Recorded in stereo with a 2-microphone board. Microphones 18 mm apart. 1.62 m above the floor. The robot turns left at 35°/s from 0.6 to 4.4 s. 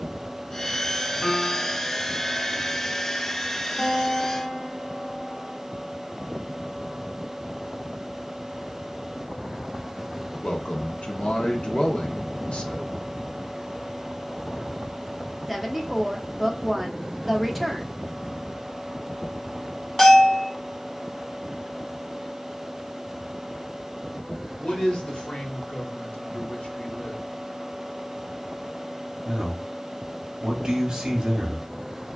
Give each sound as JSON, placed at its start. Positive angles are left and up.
{"t": 1.2, "sound": "a piano", "side_deg": 55, "distance_m": 0.6}
{"t": 3.8, "sound": "a guitar", "side_deg": 35, "distance_m": 1.0}
{"t": 10.4, "sound": "a man speaking", "side_deg": 65, "distance_m": 0.7}
{"t": 15.5, "sound": "a woman speaking", "side_deg": 0, "distance_m": 0.5}
{"t": 20.0, "sound": "a bell", "side_deg": 20, "distance_m": 1.1}
{"t": 24.6, "sound": "a man speaking", "side_deg": 75, "distance_m": 1.1}
{"t": 29.2, "sound": "a man speaking", "side_deg": -50, "distance_m": 0.6}